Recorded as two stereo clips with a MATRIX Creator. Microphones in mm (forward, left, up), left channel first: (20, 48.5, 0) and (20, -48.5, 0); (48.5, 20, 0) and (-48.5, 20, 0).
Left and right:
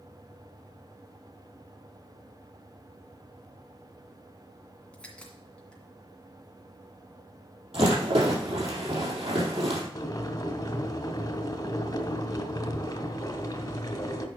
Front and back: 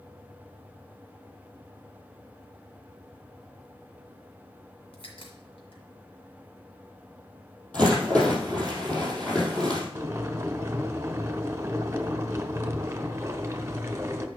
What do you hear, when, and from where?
4.9 s a crack: 10° left, 2.5 m
7.7 s a rattle: 80° right, 4 m
9.9 s boiling: 120° left, 1.2 m